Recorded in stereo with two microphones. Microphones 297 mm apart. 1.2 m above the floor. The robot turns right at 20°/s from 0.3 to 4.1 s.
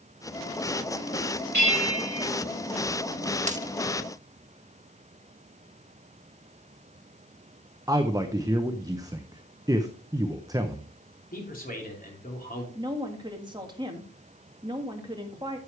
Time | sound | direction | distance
1.5 | a bell | 75° right (ahead or behind) | 2 m
3.5 | a dropped coin | 25° right (ahead or behind) | 0.8 m
7.9 | a man speaking | 10° right (ahead or behind) | 0.8 m
11.3 | a man speaking | 30° left (ahead or behind) | 3 m
12.8 | a woman speaking | 15° right (ahead or behind) | 1.8 m